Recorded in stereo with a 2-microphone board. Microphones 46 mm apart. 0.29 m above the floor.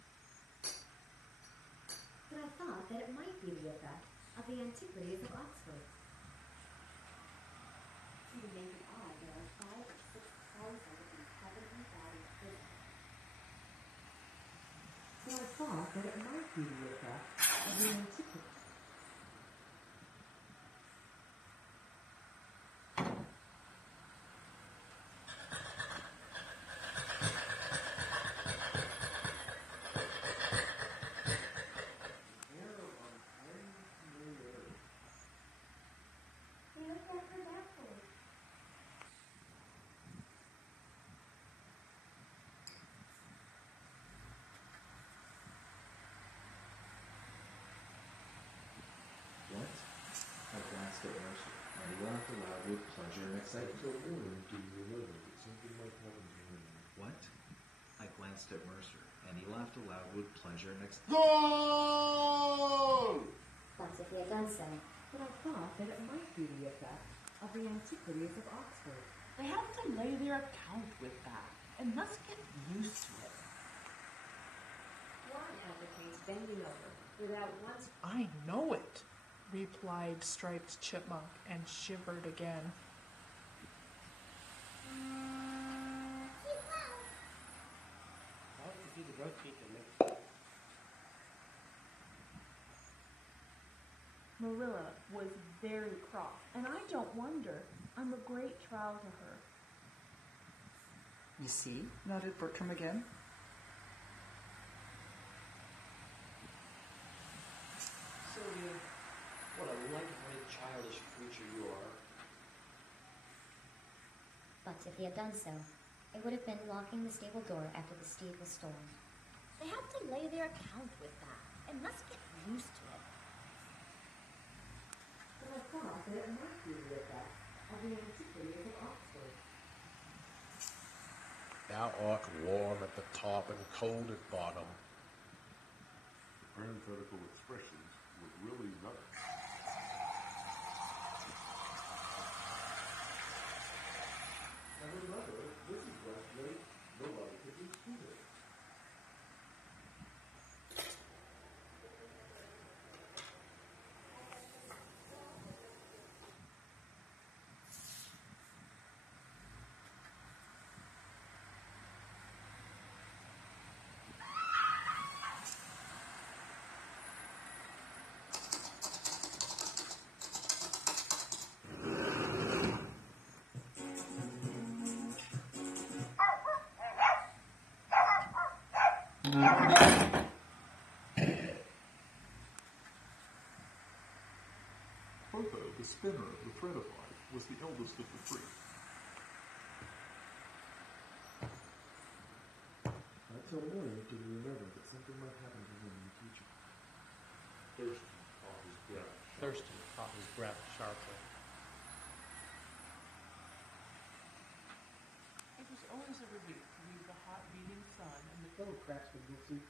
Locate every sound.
0.6 s a clink: 35° right (ahead or behind), 6 m
2.3 s a woman speaking: 20° left (ahead or behind), 4 m
8.3 s a woman speaking: 45° left (ahead or behind), 9 m
15.2 s a woman speaking: 65° left (ahead or behind), 3 m
17.4 s tearing paper: 40° left (ahead or behind), 1.8 m
23.0 s a door slam: 20° left (ahead or behind), 1.6 m
25.3 s breathing: 40° right (ahead or behind), 4 m
32.3 s a man speaking: 75° left (ahead or behind), 5 m
36.8 s a woman speaking: 80° left, 9 m
42.7 s dripping: 85° left, 3 m
49.5 s a man speaking: 20° right (ahead or behind), 3.5 m
53.6 s a man speaking: 25° left (ahead or behind), 6.5 m
57.0 s a man speaking: 30° left (ahead or behind), 2.5 m
61.1 s a shout: 55° right (ahead or behind), 1.9 m
63.8 s a woman speaking: 50° left (ahead or behind), 9.5 m
65.1 s a woman speaking: 60° right (ahead or behind), 3 m
69.4 s a woman speaking: 35° right (ahead or behind), 1.9 m
75.2 s a woman speaking: 70° left (ahead or behind), 6 m
78.0 s a woman speaking: centre (ahead or behind), 1.2 m
84.8 s a flute: 5° right (ahead or behind), 5 m
86.4 s a child speaking: 5° right (ahead or behind), 4 m
88.5 s a man speaking: 45° right (ahead or behind), 1.7 m
90.0 s a pop: 40° left (ahead or behind), 0.6 m
94.4 s a woman speaking: 25° right (ahead or behind), 1.4 m
101.4 s a woman speaking: 55° left (ahead or behind), 1.4 m
108.2 s a man speaking: 15° left (ahead or behind), 6.5 m
114.7 s a woman speaking: 20° right (ahead or behind), 1.9 m
119.6 s a woman speaking: 10° right (ahead or behind), 1.4 m
125.4 s a woman speaking: 45° left (ahead or behind), 7.5 m
131.7 s a man speaking: 5° left (ahead or behind), 0.9 m
136.4 s a man speaking: 50° left (ahead or behind), 1.7 m
139.1 s a running tap: 75° right (ahead or behind), 3 m
144.8 s a man speaking: 50° left (ahead or behind), 8.5 m
150.7 s dishes clattering: 60° right (ahead or behind), 5.5 m
157.6 s a dropped coin: 60° right (ahead or behind), 4 m
164.2 s a scream: 55° right (ahead or behind), 3.5 m
168.3 s typing on a keyboard: 10° right (ahead or behind), 3 m
171.6 s a sliding door: 80° right, 0.7 m
173.5 s a guitar: 50° left (ahead or behind), 6.5 m
176.2 s a dog barking: 60° left (ahead or behind), 0.6 m
179.2 s a door slam: 45° right (ahead or behind), 0.9 m
181.2 s a gunshot: 25° left (ahead or behind), 2.5 m
185.3 s a man speaking: 55° left (ahead or behind), 2 m
189.8 s a thud: 40° right (ahead or behind), 2.5 m
193.3 s a man speaking: 50° left (ahead or behind), 3 m
197.8 s a man speaking: 20° left (ahead or behind), 5 m
199.4 s a man speaking: 5° left (ahead or behind), 1.1 m
205.6 s a woman speaking: 35° right (ahead or behind), 1.9 m
208.6 s a man speaking: 30° right (ahead or behind), 6 m